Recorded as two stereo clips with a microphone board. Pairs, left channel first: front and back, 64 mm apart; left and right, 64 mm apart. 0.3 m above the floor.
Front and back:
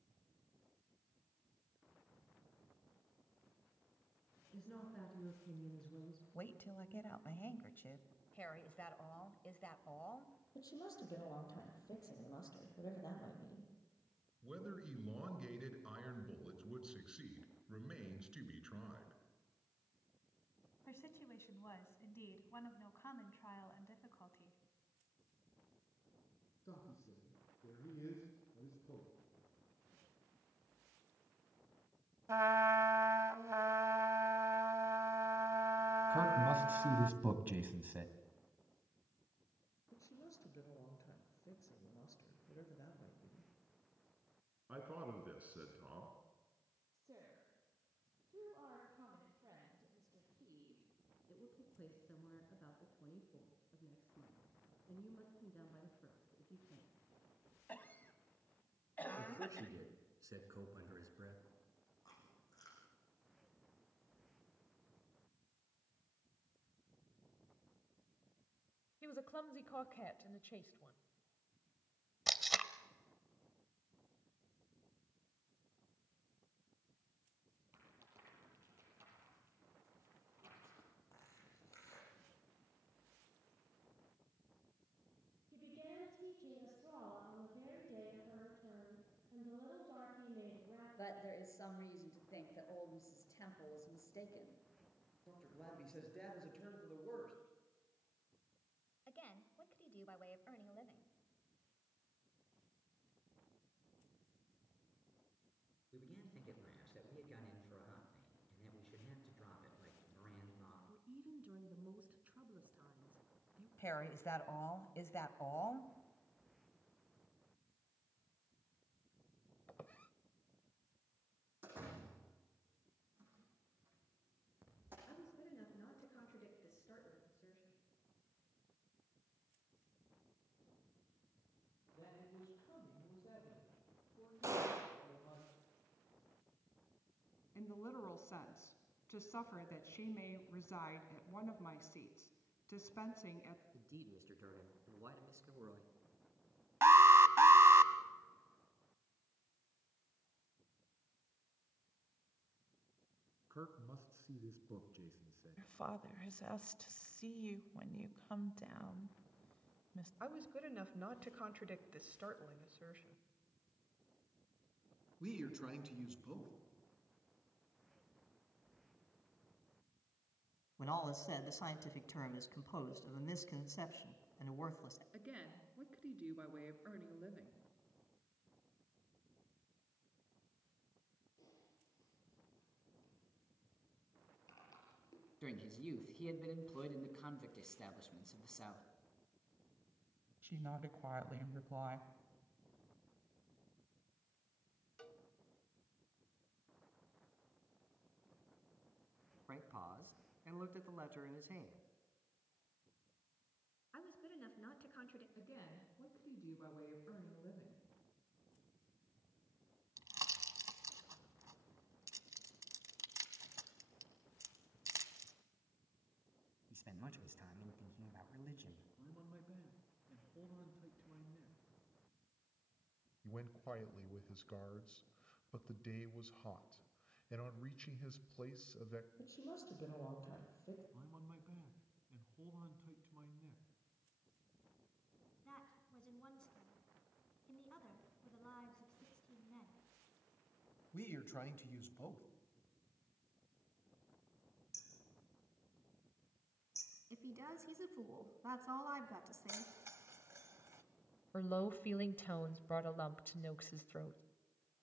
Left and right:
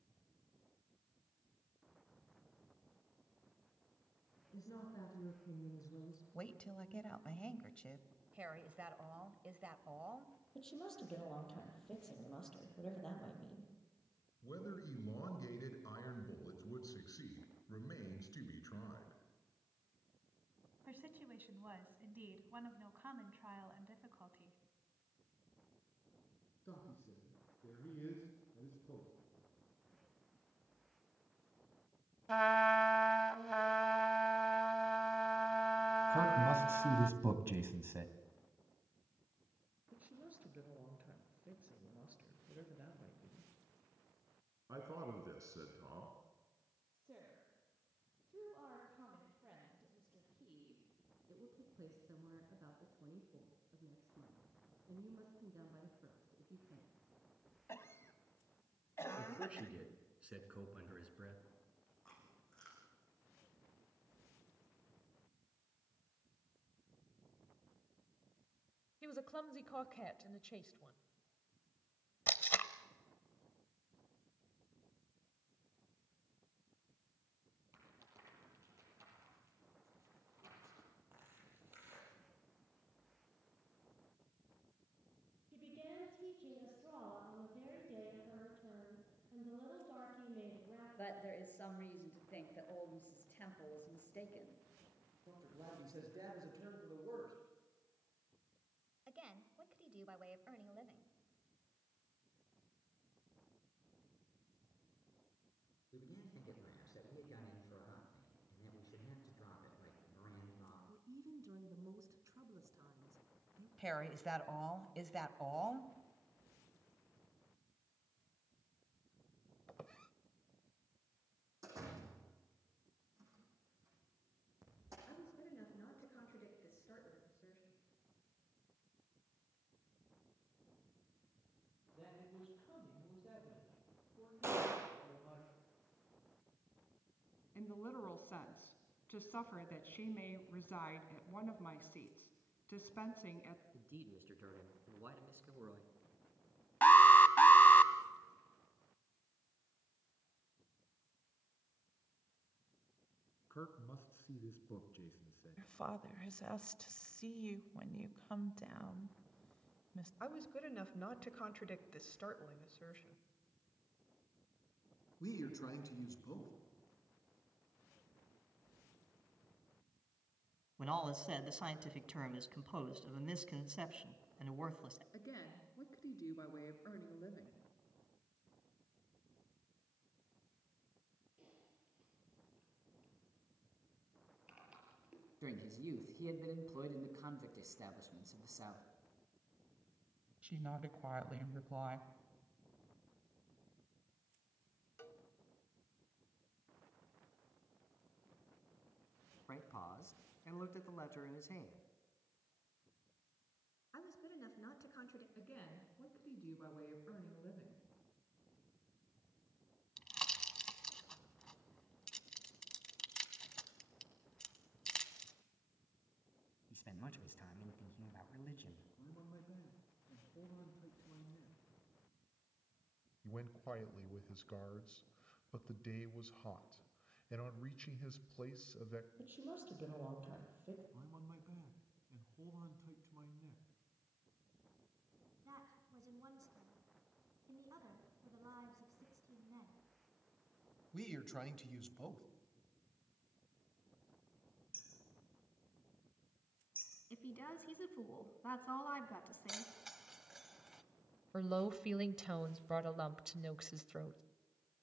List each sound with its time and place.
4.5 s a woman speaking: 75° left, 4.5 m
6.3 s a woman speaking: 25° left, 1.6 m
8.3 s a woman speaking: 45° right, 1.2 m
10.6 s a woman speaking: 10° left, 7.5 m
14.4 s a man speaking: 100° left, 4.5 m
20.9 s a woman speaking: 35° right, 2.5 m
26.6 s a man speaking: 25° left, 4.5 m
32.3 s a trumpet: 170° left, 1.1 m
36.1 s a man speaking: 130° right, 2.5 m
39.9 s a woman speaking: 25° right, 4.5 m
44.7 s a man speaking: 115° right, 3 m
46.9 s a woman speaking: 145° right, 6 m
51.3 s a woman speaking: 60° right, 3 m
57.7 s a cough: 55° left, 1.8 m
59.2 s a man speaking: 160° right, 4 m
62.0 s chewing: 10° left, 9.5 m
69.0 s a woman speaking: 25° left, 1.0 m
72.3 s tape being pulled: 90° left, 1.1 m
77.7 s a rattle: 130° right, 7 m
81.1 s tearing paper: 35° right, 10 m
85.5 s a woman speaking: 145° right, 8.5 m
91.0 s a woman speaking: 30° left, 5 m
95.3 s a man speaking: 80° right, 7 m
99.1 s a woman speaking: 35° right, 1.7 m
105.9 s a man speaking: 85° left, 5.5 m
110.9 s a woman speaking: 115° right, 3 m
113.8 s a woman speaking: straight ahead, 1.5 m
119.7 s a squeak: 25° left, 0.5 m
121.6 s a door slam: 120° right, 9 m
125.1 s a woman speaking: 35° left, 5.5 m
131.9 s a man speaking: 15° right, 8.5 m
134.4 s a gunshot: 140° right, 5 m
137.6 s a woman speaking: 35° left, 2.5 m
143.7 s a man speaking: 145° right, 3 m
146.8 s an alarm: 145° left, 1.1 m
153.5 s a man speaking: 140° left, 2.5 m
155.6 s a woman speaking: 40° left, 0.9 m
160.2 s a woman speaking: 140° left, 1.4 m
165.2 s a man speaking: 100° left, 4 m
170.8 s a man speaking: 20° right, 1.8 m
175.1 s a woman speaking: 110° left, 3.5 m
181.4 s typing on a keyboard: 20° right, 7.5 m
185.4 s a man speaking: 80° right, 2.5 m
190.4 s a woman speaking: 150° right, 1.2 m
195.0 s a cowbell: 65° left, 1.1 m
199.5 s a man speaking: 130° left, 1.9 m
203.9 s a woman speaking: 65° left, 3 m
205.3 s a woman speaking: 25° left, 4 m
210.0 s a pop: 165° left, 1.2 m
216.7 s a man speaking: 140° left, 1.9 m
219.0 s a man speaking: 105° left, 3.5 m
223.2 s a man speaking: 45° left, 0.9 m
229.2 s a woman speaking: 30° right, 7 m
230.9 s a man speaking: 125° right, 2.5 m
235.4 s a woman speaking: 75° right, 2.5 m
240.9 s a man speaking: 10° left, 1.6 m
244.7 s hammering: 30° right, 5.5 m
247.1 s a woman speaking: 145° left, 2.5 m
249.5 s keys jangling: 175° right, 1.0 m
251.3 s a woman speaking: 20° right, 1.0 m